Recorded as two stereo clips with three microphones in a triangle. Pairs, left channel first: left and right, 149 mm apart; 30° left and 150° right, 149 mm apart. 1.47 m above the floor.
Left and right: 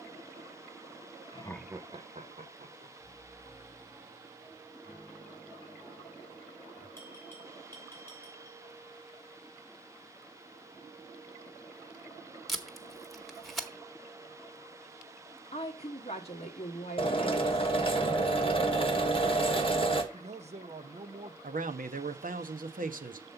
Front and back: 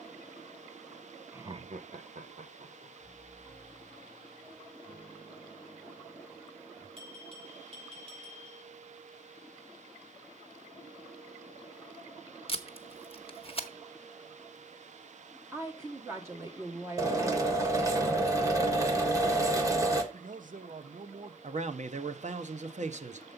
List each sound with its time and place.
1.3 s laughter: 135° left, 0.6 m; by 2.9 s 115° right, 1.9 m
3.0 s a piano: 175° left, 6 m
7.0 s a bell: 165° left, 3.5 m
12.5 s tape being pulled: 5° left, 0.9 m
15.5 s a woman speaking: 140° left, 1.0 m
17.0 s a drill: 145° left, 1.4 m
20.1 s a man speaking: 130° right, 0.8 m
21.4 s a man speaking: 110° right, 1.0 m